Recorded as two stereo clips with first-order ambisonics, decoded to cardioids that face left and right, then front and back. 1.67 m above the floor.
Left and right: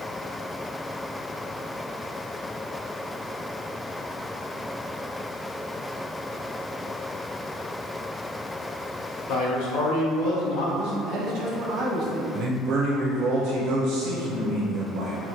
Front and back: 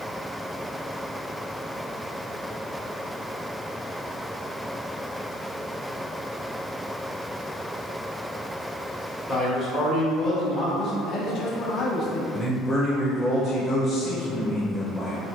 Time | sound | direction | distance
9.3 | a man speaking | 95° left | 1.0 m
11.0 | a man speaking | 55° right | 0.6 m
12.3 | a man speaking | 90° right | 0.5 m